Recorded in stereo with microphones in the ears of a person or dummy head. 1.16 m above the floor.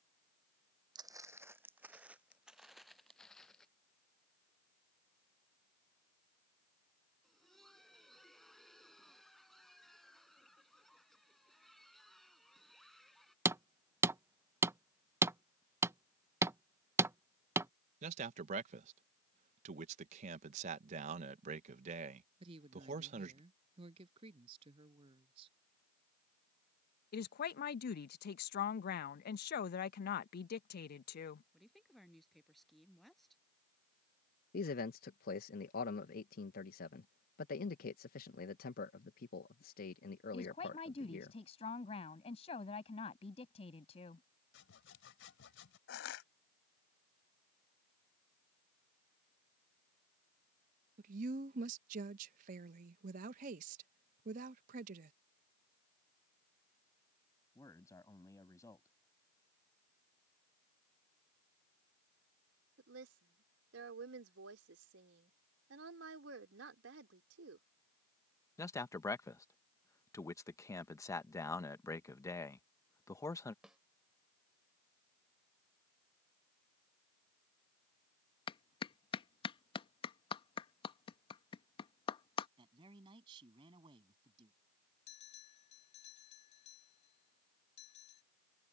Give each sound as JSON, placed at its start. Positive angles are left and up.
{"t": 0.9, "sound": "footsteps", "side_deg": -25}
{"t": 7.2, "sound": "laughter", "side_deg": 5}
{"t": 13.4, "sound": "hammering", "side_deg": -15}
{"t": 18.0, "sound": "a man speaking", "side_deg": -40}
{"t": 22.4, "sound": "a woman speaking", "side_deg": -30}
{"t": 27.1, "sound": "a woman speaking", "side_deg": 50}
{"t": 31.5, "sound": "a woman speaking", "side_deg": 0}
{"t": 34.5, "sound": "a man speaking", "side_deg": 55}
{"t": 40.3, "sound": "a woman speaking", "side_deg": 35}
{"t": 44.5, "sound": "sawing", "side_deg": 75}
{"t": 45.9, "sound": "crushing", "side_deg": 70}
{"t": 51.0, "sound": "a woman speaking", "side_deg": -45}
{"t": 57.5, "sound": "a man speaking", "side_deg": 20}
{"t": 62.8, "sound": "a woman speaking", "side_deg": -85}
{"t": 68.6, "sound": "a man speaking", "side_deg": 15}
{"t": 73.6, "sound": "a snare drum", "side_deg": 0}
{"t": 78.5, "sound": "a clap", "side_deg": 30}
{"t": 82.6, "sound": "a man speaking", "side_deg": -25}
{"t": 85.1, "sound": "a bell", "side_deg": 45}